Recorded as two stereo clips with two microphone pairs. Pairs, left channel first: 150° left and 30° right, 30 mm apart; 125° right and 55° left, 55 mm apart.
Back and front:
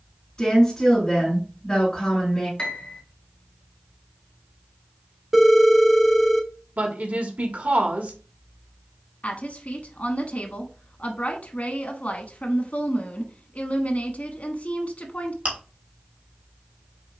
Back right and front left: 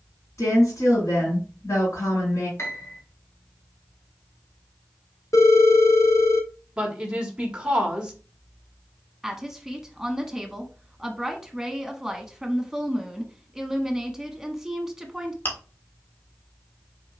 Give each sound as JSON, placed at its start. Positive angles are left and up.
{"t": 0.4, "sound": "a woman speaking", "azimuth_deg": -145, "distance_m": 3.0}
{"t": 2.6, "sound": "a piano", "azimuth_deg": -155, "distance_m": 1.1}
{"t": 5.3, "sound": "a phone ringing", "azimuth_deg": -110, "distance_m": 1.1}
{"t": 6.8, "sound": "a woman speaking", "azimuth_deg": -15, "distance_m": 1.3}
{"t": 9.2, "sound": "a woman speaking", "azimuth_deg": 140, "distance_m": 1.1}
{"t": 15.4, "sound": "chewing", "azimuth_deg": -70, "distance_m": 1.6}